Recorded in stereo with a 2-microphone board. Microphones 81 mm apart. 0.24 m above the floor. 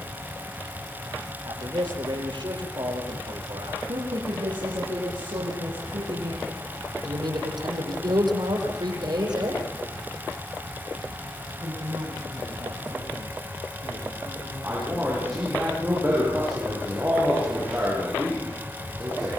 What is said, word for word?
After this, the rain is sure to fall over twenty-four hours. Who will think this is a village sort of place people here? You mean to pretend to be ill tomorrow for three days, eh? I warrant she had no better customer than all of the entire day. Okay.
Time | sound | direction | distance
1.4 | a man speaking | 75° right (ahead or behind) | 7 m
3.9 | a woman speaking | 70° right (ahead or behind) | 7.5 m
7.0 | a man speaking | 65° right (ahead or behind) | 9 m
11.6 | a woman speaking | 55° right (ahead or behind) | 7 m
14.6 | a man speaking | 25° right (ahead or behind) | 9 m